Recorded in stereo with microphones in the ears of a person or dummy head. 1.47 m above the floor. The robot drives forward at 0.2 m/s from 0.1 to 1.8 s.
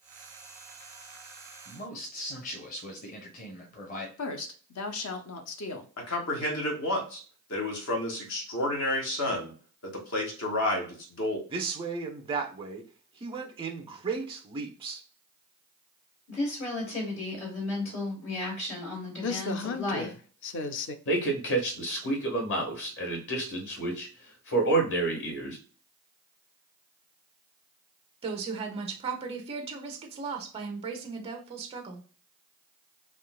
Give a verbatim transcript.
Most sumptuous was the entertainment provided. First, thou shalt not steal. I comprehended at once that it was from this extraordinary son that the place derived its dole. This way and that way, he went in great leaps. This relativity of the mental reaction on the demands the hunter, of life, says Saint They could catch the squeak of a mouse at a distance which, for ordinary ears, those who had much property feared to risk its loss by embracing a doubtful struggle.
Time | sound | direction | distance
1.6 | a man speaking | 40° left (ahead or behind) | 0.7 m
4.2 | a woman speaking | 80° left | 0.7 m
6.0 | a man speaking | 75° left (ahead or behind) | 1.1 m
11.5 | a man speaking | 25° right (ahead or behind) | 0.7 m
16.3 | a woman speaking | 85° left | 1.9 m
19.2 | a man speaking | 65° left (ahead or behind) | 0.5 m
21.1 | a man speaking | 65° left (ahead or behind) | 1.6 m
28.2 | a woman speaking | 30° right (ahead or behind) | 0.8 m